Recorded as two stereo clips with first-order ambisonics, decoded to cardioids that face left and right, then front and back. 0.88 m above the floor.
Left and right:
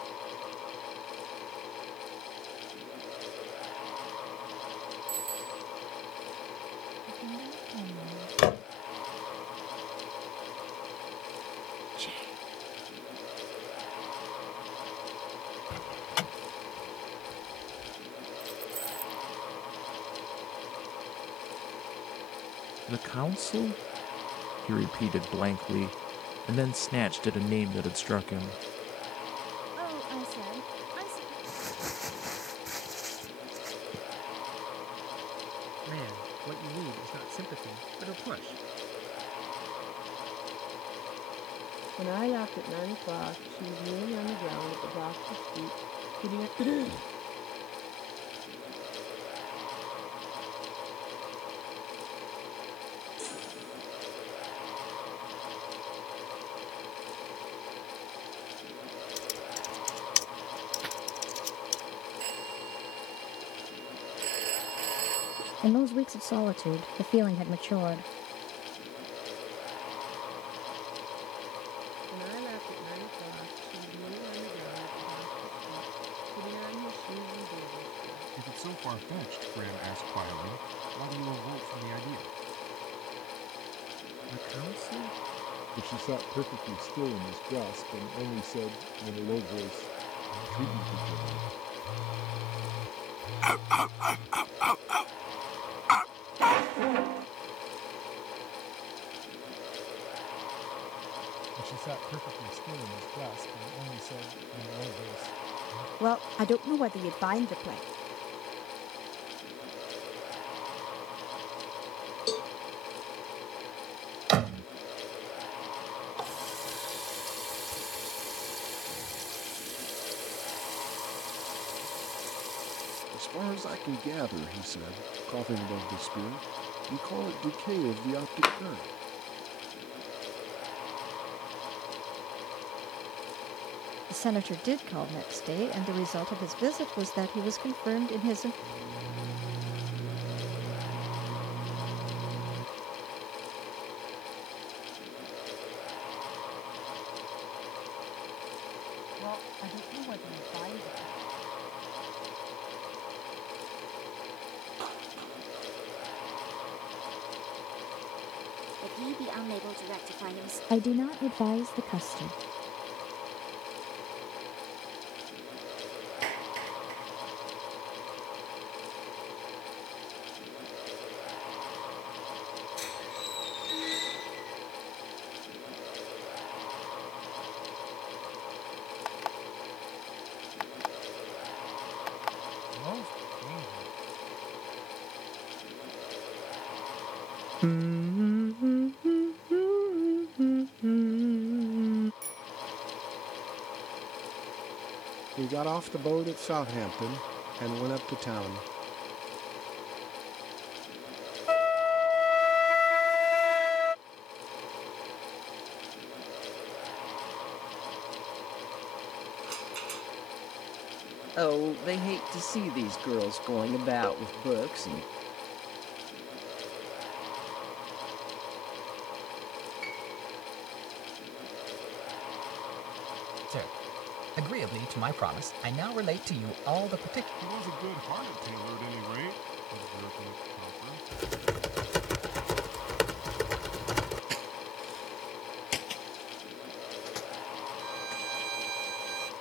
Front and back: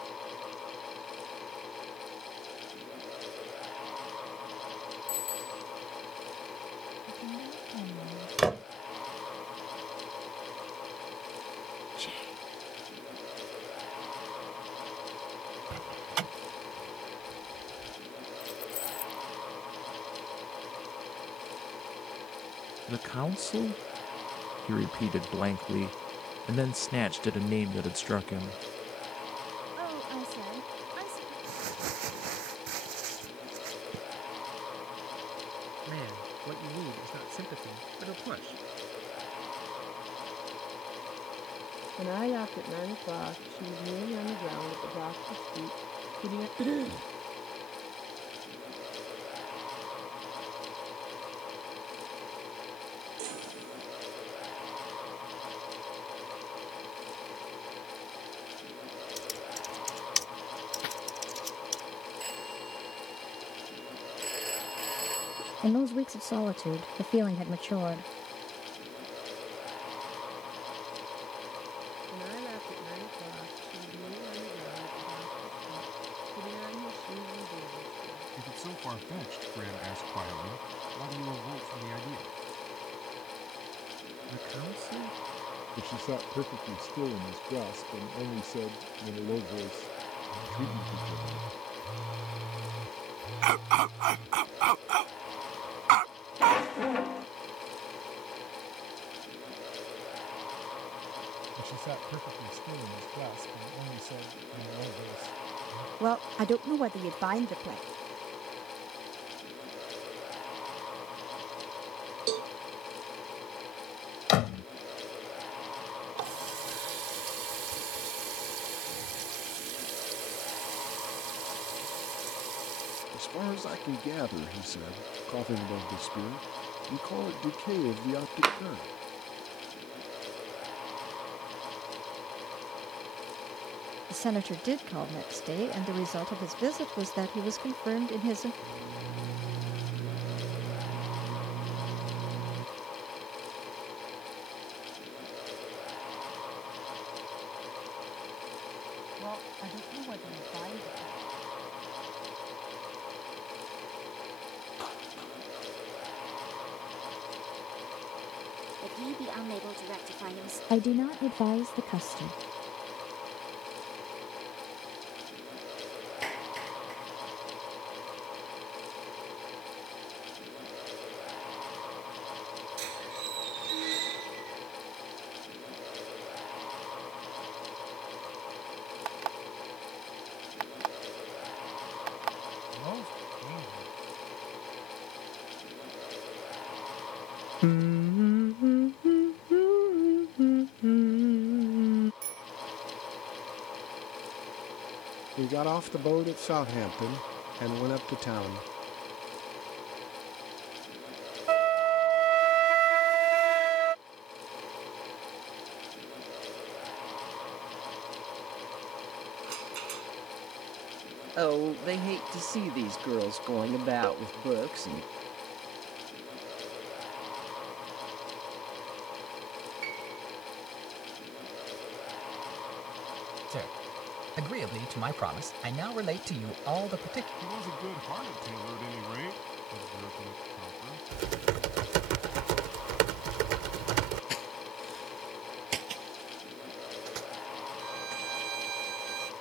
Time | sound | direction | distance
5.1 | a bicycle bell | 35° right | ?
7.1 | a woman speaking | 40° right | ?
8.4 | a door slam | 100° left | ?
12.0 | whispering | 60° right | ?
15.7 | a door slam | 130° left | ?
18.4 | keys jangling | 25° right | ?
22.9 | a man speaking | 60° left | ?
29.8 | a woman speaking | 140° right | ?
31.4 | crumpling | straight behind | ?
35.9 | a man speaking | 140° right | ?
42.0 | a woman speaking | 60° left | ?
46.6 | a cough | 115° left | ?
53.2 | a chime | 165° left | ?
59.2 | typing on a keyboard | 80° left | ?
60.8 | footsteps | 5° right | ?
62.2 | a phone ringing | 90° right | ?
65.6 | a woman speaking | 75° left | ?
72.1 | a woman speaking | 110° right | ?
78.4 | a man speaking | 90° right | ?
84.3 | a man speaking | 140° left | ?
85.8 | a man speaking | 55° left | ?
90.4 | a phone buzzing | 95° left | ?
93.4 | a dog barking | 165° left | ?
96.4 | a squeak | 70° right | ?
101.6 | a man speaking | straight behind | ?
106.0 | a woman speaking | 125° left | ?
112.3 | a cowbell | 145° left | ?
114.3 | a door slam | 40° right | ?
116.2 | a running tap | 175° right | ?
123.1 | a man speaking | 40° right | ?
128.4 | tapping | 135° left | ?
134.1 | a woman speaking | 125° right | ?
138.6 | a microwave | 150° right | ?
149.2 | a woman speaking | 95° left | ?
154.8 | a clap | 65° right | ?
158.8 | a woman speaking | 120° right | ?
160.7 | a woman speaking | 30° left | ?
166.2 | a clap | 95° right | ?
172.8 | a squeak | 150° left | ?
179.1 | an alarm clock | 150° left | ?
182.7 | a man speaking | 40° left | ?
187.6 | singing | 5° right | ?
192.2 | a bicycle bell | 175° right | ?
195.4 | a man speaking | 15° right | ?
201.5 | a flute | 155° left | ?
209.4 | a rattle | 145° right | ?
211.4 | a woman speaking | 140° left | ?
214.0 | a cowbell | straight behind | ?
219.8 | a piano | 175° left | ?
223.5 | a man speaking | 115° right | ?
227.4 | a man speaking | 90° right | ?
231.1 | typing on a keyboard | 175° left | ?
234.3 | footsteps | 35° right | ?
237.8 | a violin | 135° right | ?